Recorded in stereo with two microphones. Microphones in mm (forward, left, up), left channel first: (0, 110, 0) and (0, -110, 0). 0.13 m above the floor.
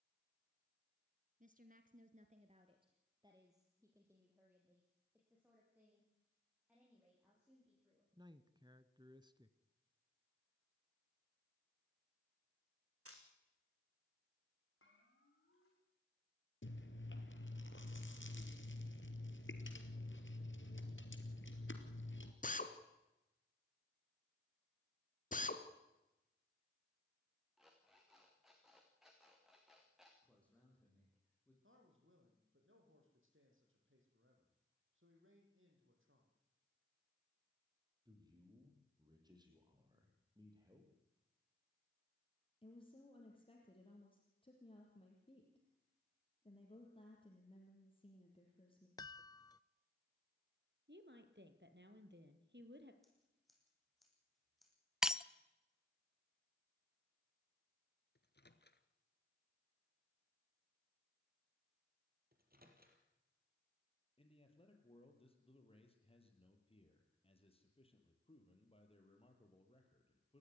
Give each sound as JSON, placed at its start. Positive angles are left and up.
{"t": 1.4, "sound": "a woman speaking", "side_deg": -35, "distance_m": 1.4}
{"t": 8.1, "sound": "a man speaking", "side_deg": -20, "distance_m": 1.2}
{"t": 13.1, "sound": "a camera shutter", "side_deg": -80, "distance_m": 3.0}
{"t": 14.8, "sound": "a bell", "side_deg": 70, "distance_m": 8.0}
{"t": 16.6, "sound": "chewing", "side_deg": 60, "distance_m": 2.5}
{"t": 22.4, "sound": "a drill", "side_deg": 35, "distance_m": 1.5}
{"t": 27.6, "sound": "an alarm clock", "side_deg": 0, "distance_m": 5.0}
{"t": 30.2, "sound": "a man speaking", "side_deg": 5, "distance_m": 7.5}
{"t": 31.6, "sound": "a man speaking", "side_deg": -65, "distance_m": 6.0}
{"t": 38.0, "sound": "a man speaking", "side_deg": -20, "distance_m": 5.5}
{"t": 42.6, "sound": "a woman speaking", "side_deg": 25, "distance_m": 4.0}
{"t": 49.0, "sound": "a chime", "side_deg": 20, "distance_m": 0.5}
{"t": 50.9, "sound": "a woman speaking", "side_deg": -55, "distance_m": 2.5}
{"t": 53.0, "sound": "scissors", "side_deg": 0, "distance_m": 6.0}
{"t": 55.0, "sound": "breaking glass", "side_deg": -5, "distance_m": 0.6}
{"t": 58.1, "sound": "a microwave", "side_deg": 50, "distance_m": 1.4}
{"t": 62.3, "sound": "a microwave", "side_deg": -45, "distance_m": 3.5}
{"t": 64.2, "sound": "a man speaking", "side_deg": 25, "distance_m": 4.0}